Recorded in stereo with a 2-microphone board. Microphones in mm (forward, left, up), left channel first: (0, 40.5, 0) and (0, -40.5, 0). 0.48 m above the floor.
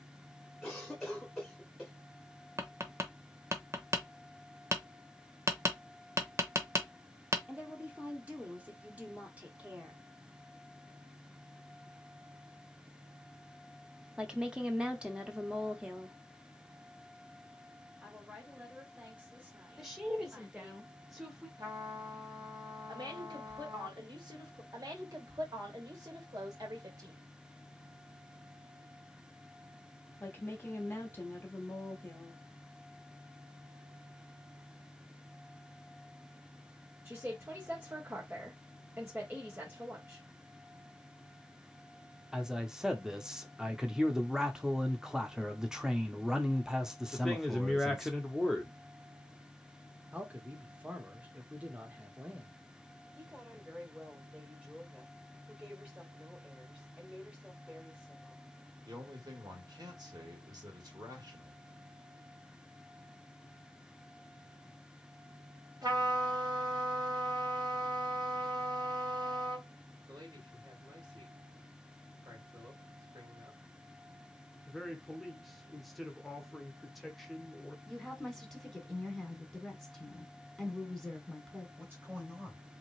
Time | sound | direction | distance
0.6 | a cough | 5° left (ahead or behind) | 1.1 m
2.6 | tapping | 35° right (ahead or behind) | 0.7 m
7.5 | a woman speaking | 15° right (ahead or behind) | 1.2 m
14.2 | a woman speaking | 10° right (ahead or behind) | 0.7 m
18.0 | a woman speaking | 20° right (ahead or behind) | 1.7 m
19.8 | a woman speaking | 5° right (ahead or behind) | 1.4 m
21.6 | a trumpet | 50° right (ahead or behind) | 2.0 m
22.9 | a woman speaking | 65° right (ahead or behind) | 1.9 m
24.7 | a woman speaking | 50° right (ahead or behind) | 1.8 m
30.2 | a woman speaking | 25° left (ahead or behind) | 0.9 m
37.0 | a woman speaking | 25° right (ahead or behind) | 1.5 m
42.3 | a man speaking | 5° right (ahead or behind) | 0.7 m
47.1 | a man speaking | 5° left (ahead or behind) | 0.7 m
50.1 | a man speaking | 15° right (ahead or behind) | 0.9 m
53.2 | a woman speaking | 15° right (ahead or behind) | 1.9 m
58.9 | a man speaking | 55° right (ahead or behind) | 1.9 m
65.8 | a trumpet | 55° right (ahead or behind) | 2 m
70.1 | a man speaking | 55° right (ahead or behind) | 1.9 m
74.7 | a man speaking | centre (ahead or behind) | 1.0 m
77.9 | a woman speaking | centre (ahead or behind) | 1.4 m
81.8 | a man speaking | 25° right (ahead or behind) | 1.9 m